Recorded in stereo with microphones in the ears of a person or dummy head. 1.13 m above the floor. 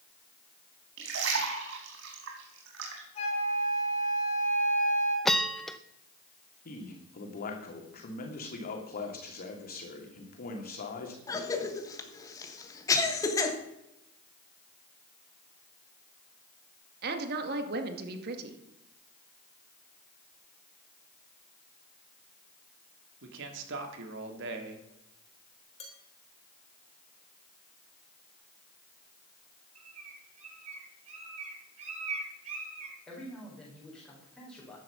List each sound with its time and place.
1.0 s a splash: 75° right (ahead or behind), 3.5 m
3.1 s a flute: 35° left (ahead or behind), 5.5 m
5.2 s a bell: centre (ahead or behind), 0.6 m
6.7 s a man speaking: 50° left (ahead or behind), 3 m
11.3 s a cough: 15° left (ahead or behind), 3 m
17.0 s a woman speaking: 55° right (ahead or behind), 2 m
23.2 s a man speaking: 70° right (ahead or behind), 3 m
25.8 s dishes clattering: 35° left (ahead or behind), 2.5 m
29.8 s a bird: 40° right (ahead or behind), 7.5 m
33.1 s a man speaking: 5° left (ahead or behind), 4 m